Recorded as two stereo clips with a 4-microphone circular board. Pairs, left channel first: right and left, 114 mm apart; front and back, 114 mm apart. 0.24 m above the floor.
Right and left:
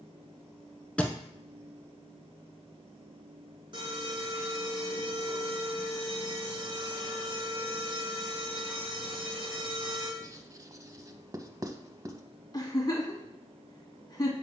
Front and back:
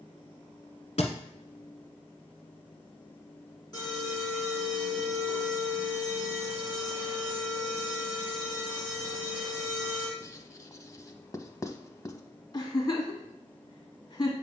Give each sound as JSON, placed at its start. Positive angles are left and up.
{"t": 1.0, "sound": "a thud", "azimuth_deg": -10, "distance_m": 1.2}
{"t": 3.7, "sound": "an alarm", "azimuth_deg": 50, "distance_m": 3.5}
{"t": 10.2, "sound": "writing", "azimuth_deg": 50, "distance_m": 0.7}
{"t": 12.5, "sound": "a giggle", "azimuth_deg": -45, "distance_m": 1.8}